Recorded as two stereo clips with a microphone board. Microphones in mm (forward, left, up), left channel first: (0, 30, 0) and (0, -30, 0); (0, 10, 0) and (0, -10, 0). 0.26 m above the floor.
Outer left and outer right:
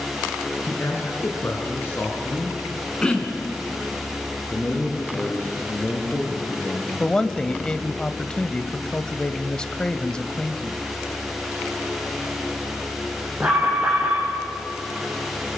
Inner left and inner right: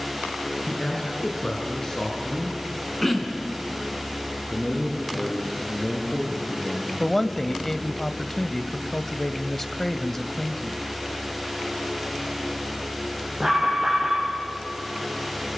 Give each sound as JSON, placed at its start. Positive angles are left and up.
{"t": 0.7, "sound": "a man speaking", "side_deg": 35, "distance_m": 3.5}
{"t": 3.0, "sound": "throat clearing", "side_deg": 15, "distance_m": 3.0}
{"t": 4.5, "sound": "a man speaking", "side_deg": 25, "distance_m": 5.0}
{"t": 7.0, "sound": "a man speaking", "side_deg": 15, "distance_m": 1.1}
{"t": 13.4, "sound": "an alarm", "side_deg": -20, "distance_m": 9.5}